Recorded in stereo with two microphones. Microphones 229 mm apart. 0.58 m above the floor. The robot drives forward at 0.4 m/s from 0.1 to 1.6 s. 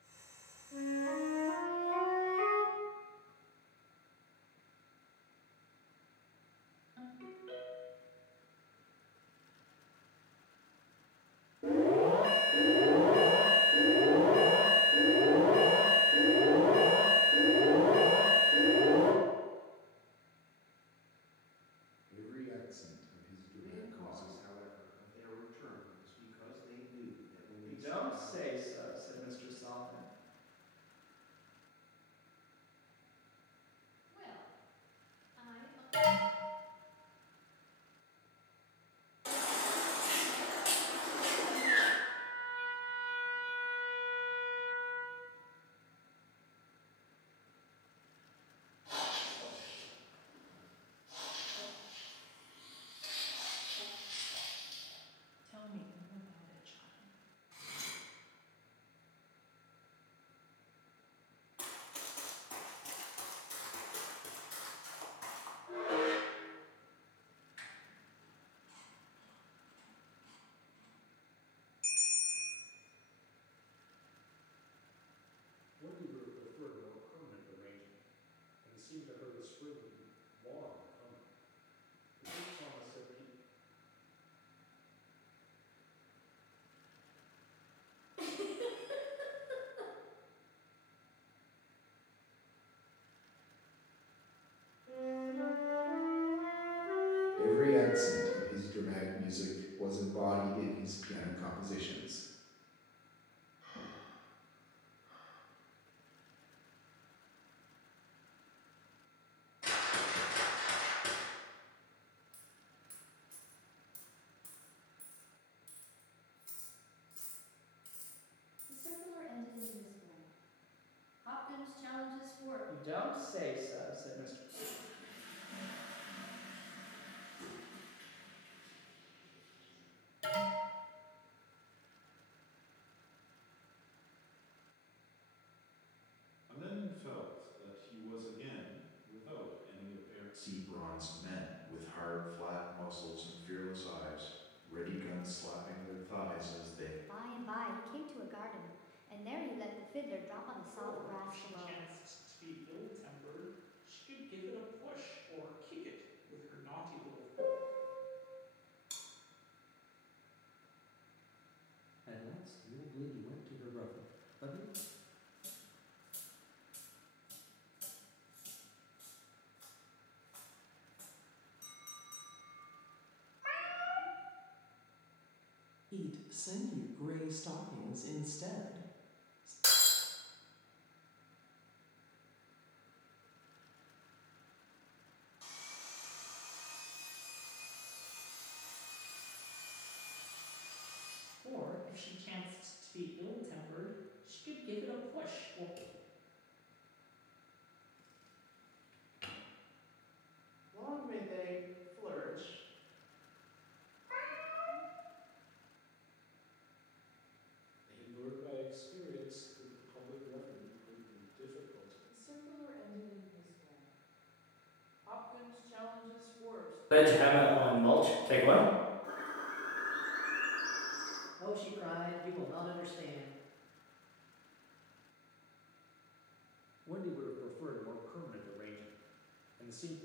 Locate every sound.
0.7 s a flute: 25° left (ahead or behind), 1.0 m; by 2.6 s 30° left (ahead or behind), 0.8 m
7.0 s a ringtone: 35° right (ahead or behind), 1.5 m
11.6 s an alarm: 45° right (ahead or behind), 1.4 m
22.1 s a man speaking: 40° left (ahead or behind), 0.8 m
23.5 s a man speaking: 40° left (ahead or behind), 1.6 m
27.6 s a woman speaking: 35° left (ahead or behind), 1.1 m
34.1 s a woman speaking: 15° left (ahead or behind), 1.8 m
35.9 s an alarm: 70° right (ahead or behind), 0.9 m
39.2 s a baby crying: 25° left (ahead or behind), 1.0 m
42.0 s a trumpet: 35° left (ahead or behind), 1.9 m
48.9 s breathing: 30° left (ahead or behind), 1.9 m
55.5 s a woman speaking: 5° right (ahead or behind), 0.8 m
57.5 s cutlery clinking: 15° right (ahead or behind), 1.6 m
61.6 s running footsteps: 10° right (ahead or behind), 1.0 m; by 65.6 s 75° left (ahead or behind), 1.7 m
65.7 s dishes clattering: 20° left (ahead or behind), 1.7 m
67.6 s a squeak: 80° right, 1.2 m
71.8 s a bell: 40° left (ahead or behind), 0.7 m
75.8 s a man speaking: 35° left (ahead or behind), 2.0 m
82.2 s a gunshot: 55° left (ahead or behind), 1.9 m
88.2 s a giggle: 70° right (ahead or behind), 1.0 m
94.9 s a flute: 75° left (ahead or behind), 1.7 m
97.4 s a man speaking: 20° left (ahead or behind), 1.7 m
103.6 s breathing: 20° left (ahead or behind), 1.6 m
109.6 s a whoosh: 35° left (ahead or behind), 1.2 m
112.3 s a dropped coin: 40° right (ahead or behind), 1.0 m
118.7 s a woman speaking: 45° right (ahead or behind), 1.2 m
122.7 s a woman speaking: 20° right (ahead or behind), 0.7 m
124.5 s a toilet flushing: 60° left (ahead or behind), 1.4 m
130.2 s an alarm: 60° left (ahead or behind), 0.8 m
136.5 s a man speaking: 40° right (ahead or behind), 1.3 m
140.3 s a man speaking: 35° left (ahead or behind), 1.7 m
147.1 s a woman speaking: 5° right (ahead or behind), 0.7 m
150.8 s a woman speaking: 40° right (ahead or behind), 1.3 m
157.4 s a piano: 55° right (ahead or behind), 1.1 m
158.9 s chewing: 50° right (ahead or behind), 0.8 m
162.1 s a man speaking: 20° left (ahead or behind), 0.6 m
164.7 s a dropped coin: 5° left (ahead or behind), 1.3 m
171.6 s a clink: 15° left (ahead or behind), 1.2 m
173.4 s a cat meowing: 50° left (ahead or behind), 0.6 m
175.9 s a woman speaking: 20° right (ahead or behind), 0.6 m
179.6 s breaking glass: 25° right (ahead or behind), 1.2 m
185.4 s sawing: 25° left (ahead or behind), 0.7 m
191.4 s a woman speaking: 40° right (ahead or behind), 0.8 m
195.8 s a drawer: 40° left (ahead or behind), 0.6 m
200.7 s a woman speaking: 15° right (ahead or behind), 1.4 m
204.1 s a cat meowing: 55° left (ahead or behind), 1.6 m
207.9 s a man speaking: centre (ahead or behind), 1.3 m
212.1 s a woman speaking: 15° right (ahead or behind), 1.5 m
216.9 s hammering: 80° left, 0.8 m
219.0 s a bird: 45° left (ahead or behind), 0.7 m
221.4 s a man speaking: 10° left (ahead or behind), 0.8 m
226.9 s a man speaking: 10° left (ahead or behind), 0.6 m